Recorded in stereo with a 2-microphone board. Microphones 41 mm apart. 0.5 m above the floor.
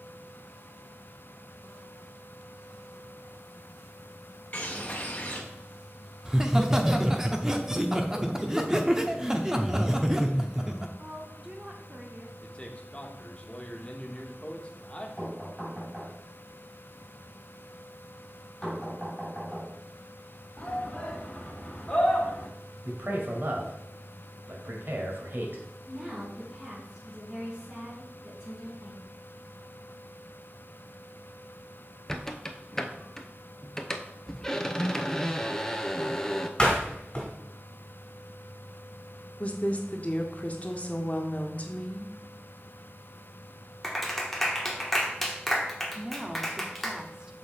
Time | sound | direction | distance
4.5 | a bird | 35° left (ahead or behind) | 1.2 m
6.2 | laughter | 15° right (ahead or behind) | 0.7 m
11.0 | a woman speaking | 30° right (ahead or behind) | 0.8 m
12.4 | a man speaking | 25° left (ahead or behind) | 1.0 m
15.2 | knocking | centre (ahead or behind) | 3 m
20.6 | a shout | 20° left (ahead or behind) | 1.6 m
22.9 | a man speaking | 50° right (ahead or behind) | 1.8 m
25.9 | a woman speaking | 20° right (ahead or behind) | 3.5 m
32.1 | a squeak | 10° left (ahead or behind) | 0.6 m
36.6 | a door slam | 20° left (ahead or behind) | 2.5 m
39.4 | a woman speaking | 30° left (ahead or behind) | 0.9 m
43.8 | a clap | 5° left (ahead or behind) | 1.2 m
46.0 | a woman speaking | 20° right (ahead or behind) | 0.7 m